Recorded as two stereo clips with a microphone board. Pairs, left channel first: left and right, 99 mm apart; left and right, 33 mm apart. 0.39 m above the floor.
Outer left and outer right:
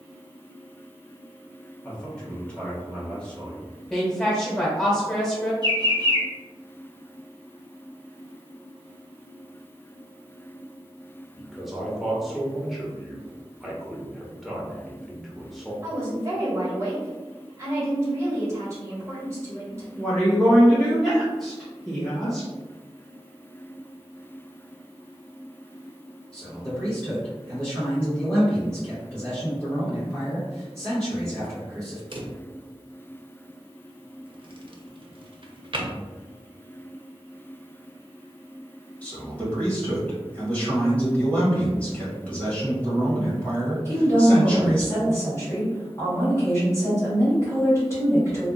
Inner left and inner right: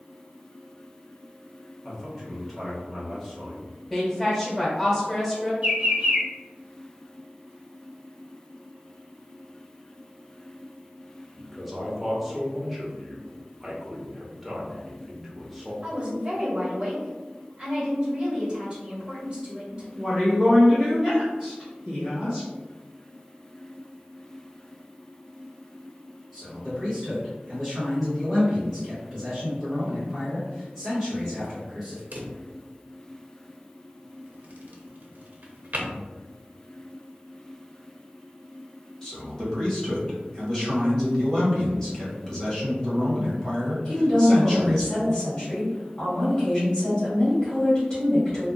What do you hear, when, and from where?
1.8 s a man speaking: 10° left (ahead or behind), 1.1 m
3.9 s a woman speaking: 5° left (ahead or behind), 1.2 m
5.6 s a bird: 45° right (ahead or behind), 0.9 m
11.4 s a man speaking: centre (ahead or behind), 0.9 m
15.8 s a woman speaking: 25° right (ahead or behind), 1.6 m
20.0 s a woman speaking: 5° left (ahead or behind), 1.1 m
26.3 s a man speaking: 10° left (ahead or behind), 1.7 m
32.1 s a drawer: 55° right (ahead or behind), 0.5 m
39.0 s a man speaking: 15° left (ahead or behind), 1.6 m
43.9 s a woman speaking: 30° left (ahead or behind), 2.0 m